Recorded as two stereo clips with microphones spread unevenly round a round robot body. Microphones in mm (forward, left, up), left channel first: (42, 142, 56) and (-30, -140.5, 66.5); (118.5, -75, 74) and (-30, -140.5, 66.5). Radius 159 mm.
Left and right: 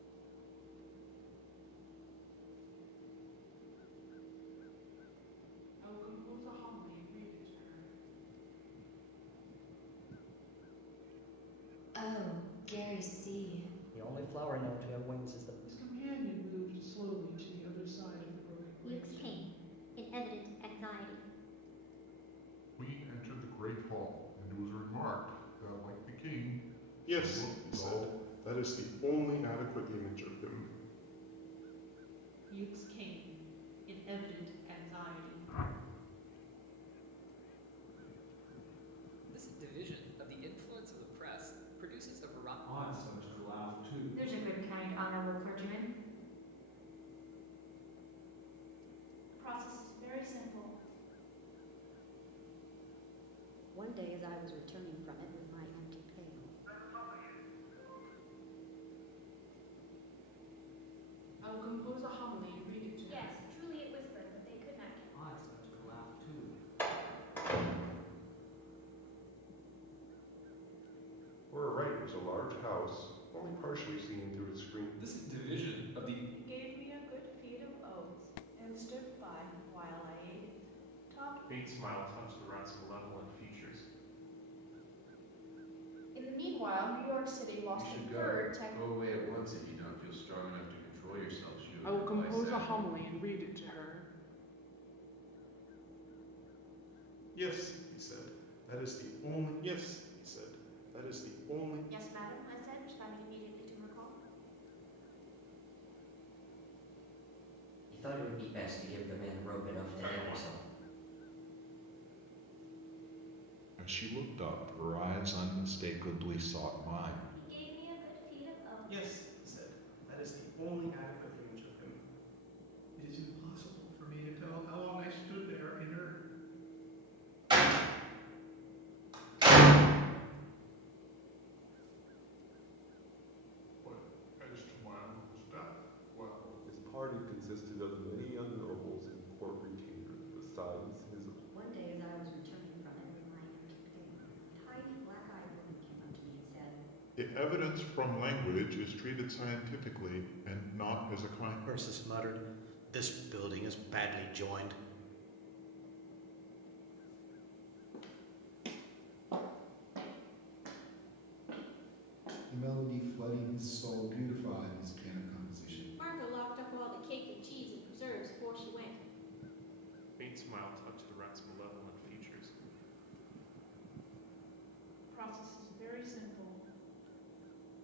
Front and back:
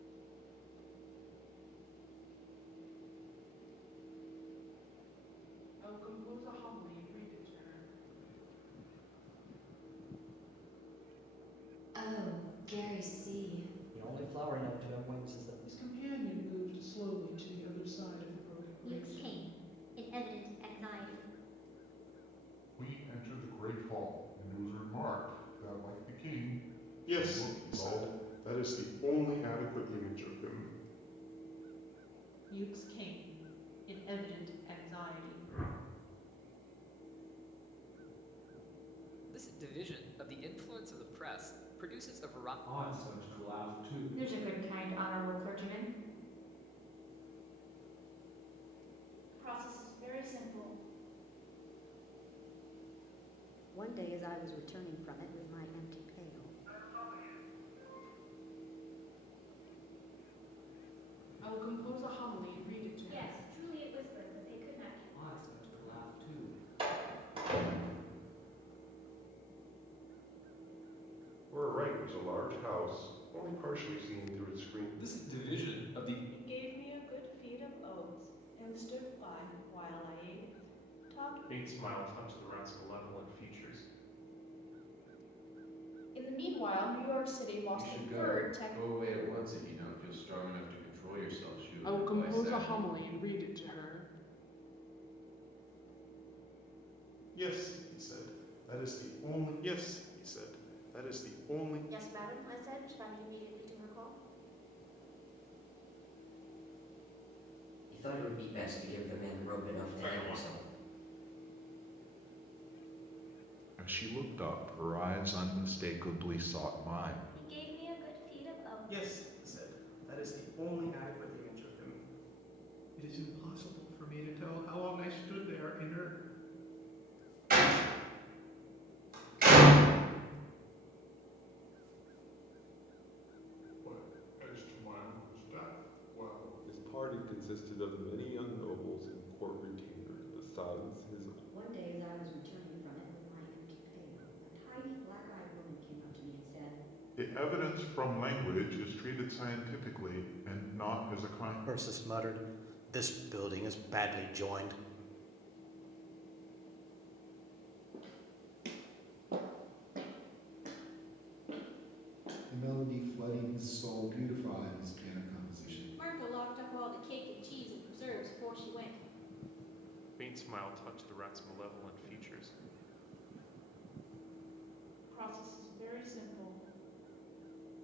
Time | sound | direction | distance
5.8 | a woman speaking | 80° right | 3.5 m
11.9 | a woman speaking | 140° left | 1.7 m
13.9 | a man speaking | 155° left | 1.3 m
15.7 | a woman speaking | 25° right | 2.5 m
18.8 | a woman speaking | 145° left | 0.9 m
22.8 | a man speaking | 80° left | 1.2 m
27.1 | a man speaking | 35° left | 1.0 m
32.5 | a woman speaking | 35° right | 2.5 m
35.5 | a whoosh | 110° left | 0.6 m
39.3 | a man speaking | 70° right | 1.0 m
42.6 | a man speaking | 85° right | 3 m
44.1 | a woman speaking | 105° right | 3.5 m
49.3 | a woman speaking | 135° right | 3.5 m
53.7 | a woman speaking | 40° right | 1.0 m
56.7 | a man speaking | 150° right | 4 m
61.4 | a woman speaking | 30° right | 3.5 m
63.1 | a woman speaking | 165° left | 2 m
65.1 | a man speaking | straight ahead | 3 m
66.8 | a door slam | 155° left | 1.4 m
71.5 | a man speaking | 135° left | 1.6 m
75.0 | a man speaking | 35° right | 2.5 m
76.3 | a woman speaking | 25° right | 2.5 m
81.5 | a man speaking | 25° right | 3 m
86.2 | a woman speaking | 30° right | 2 m
87.7 | a man speaking | 150° right | 3 m
91.8 | a woman speaking | 15° left | 0.9 m
97.4 | a man speaking | 80° left | 1.3 m
99.6 | a man speaking | 60° right | 1.0 m
101.9 | a woman speaking | 90° right | 2.0 m
107.9 | a man speaking | 10° right | 2.5 m
110.0 | a man speaking | 30° right | 3.5 m
113.8 | a man speaking | 115° right | 0.8 m
117.3 | a woman speaking | 65° right | 3 m
118.9 | a man speaking | 85° right | 4 m
123.0 | a man speaking | 60° right | 3.5 m
127.5 | a door slam | straight behind | 1.9 m
133.8 | a man speaking | 15° right | 3.5 m
136.7 | a man speaking | 25° right | 1.2 m
141.5 | a woman speaking | 115° right | 4 m
147.2 | a man speaking | 95° left | 0.9 m
151.7 | a man speaking | 100° right | 0.9 m
157.9 | footsteps | 130° left | 0.7 m
162.5 | a man speaking | 160° right | 2.5 m
166.0 | a woman speaking | 30° left | 1.3 m
170.2 | a man speaking | 65° right | 1.0 m
175.0 | a woman speaking | 140° right | 1.8 m